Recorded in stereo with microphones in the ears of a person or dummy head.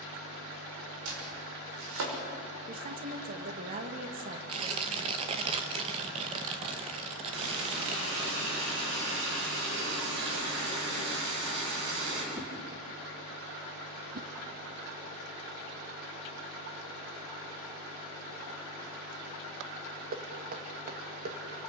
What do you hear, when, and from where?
1.1 s chopping: 65° right (ahead or behind), 5.5 m
2.7 s a woman speaking: 40° right (ahead or behind), 2 m
4.5 s tearing paper: 20° right (ahead or behind), 1.0 m
7.3 s a running tap: 80° right, 8 m
12.3 s a whoosh: 10° right (ahead or behind), 2.5 m
14.1 s a whoosh: 45° right (ahead or behind), 1.6 m
20.1 s knocking: 45° right (ahead or behind), 2 m